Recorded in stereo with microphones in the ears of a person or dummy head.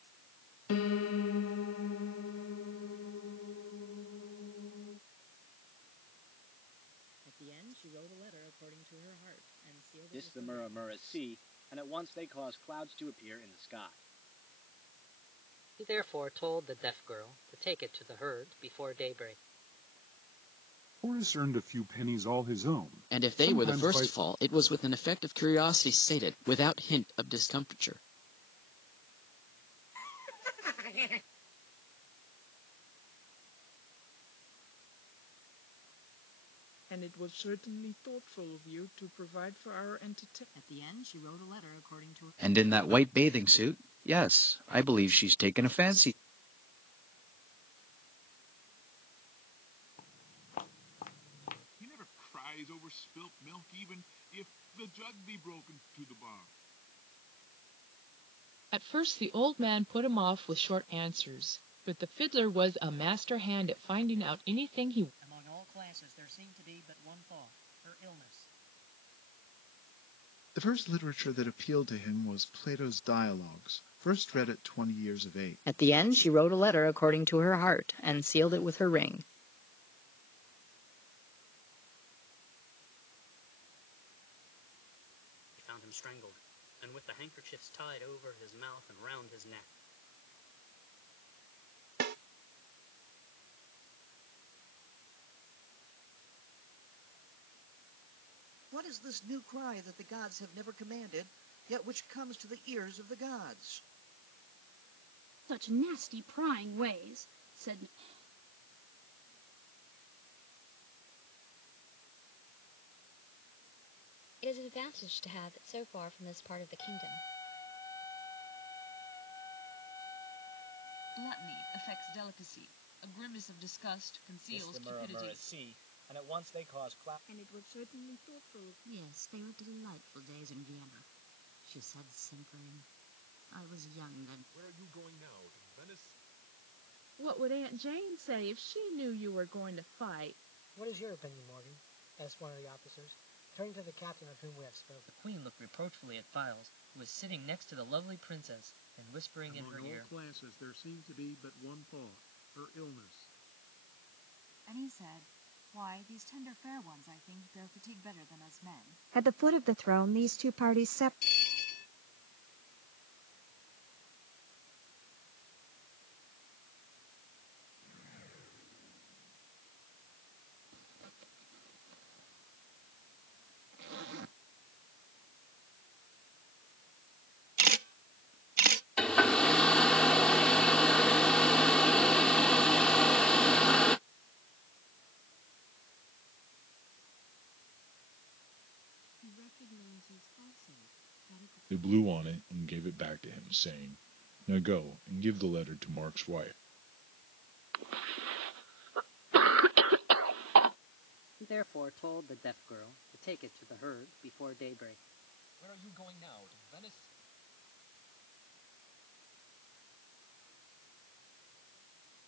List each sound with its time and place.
0.7 s a piano: 75° left (ahead or behind)
7.2 s a man speaking: 45° right (ahead or behind)
10.1 s a man speaking: 5° left (ahead or behind)
15.8 s a man speaking: 5° right (ahead or behind)
21.0 s a man speaking: 20° right (ahead or behind)
23.1 s a man speaking: 25° left (ahead or behind)
29.9 s laughter: 10° left (ahead or behind)
36.9 s a woman speaking: 65° left (ahead or behind)
40.5 s a man speaking: 70° left (ahead or behind)
42.4 s a man speaking: 5° right (ahead or behind)
50.0 s footsteps: 40° left (ahead or behind); by 51.7 s 45° left (ahead or behind)
51.8 s a man speaking: 10° left (ahead or behind)
58.7 s a woman speaking: 25° right (ahead or behind)
65.2 s a man speaking: 50° right (ahead or behind)
70.6 s a man speaking: 65° left (ahead or behind)
75.7 s a man speaking: 15° left (ahead or behind)
85.6 s a man speaking: 65° left (ahead or behind)
92.0 s a snare drum: 60° right (ahead or behind)
98.7 s a man speaking: 70° right (ahead or behind)
105.5 s a woman speaking: 85° right
108.0 s whispering: 30° right (ahead or behind)
114.4 s a woman speaking: 45° left (ahead or behind)
116.8 s a trumpet: 15° left (ahead or behind)
121.2 s a woman speaking: 65° left (ahead or behind)
124.5 s a man speaking: 35° right (ahead or behind)
127.3 s a woman speaking: 45° left (ahead or behind)
128.8 s a woman speaking: 85° right
134.5 s a man speaking: 85° right
137.2 s a woman speaking: 70° right (ahead or behind)
140.8 s a man speaking: 15° left (ahead or behind)
145.1 s a man speaking: 70° right (ahead or behind)
149.5 s a man speaking: 85° left
154.7 s a woman speaking: 15° right (ahead or behind)
159.2 s a woman speaking: 75° right (ahead or behind)
161.2 s a bell: 55° left (ahead or behind)
167.8 s a whoosh: 45° left (ahead or behind)
170.7 s a zipper: 60° right (ahead or behind)
177.6 s a camera shutter: 50° right (ahead or behind)
179.0 s a hair dryer: 5° left (ahead or behind)
189.2 s a woman speaking: 70° left (ahead or behind)
191.7 s a man speaking: 30° right (ahead or behind)
197.7 s a cough: 75° right (ahead or behind)
201.4 s a man speaking: 65° left (ahead or behind)
205.6 s a man speaking: 30° left (ahead or behind)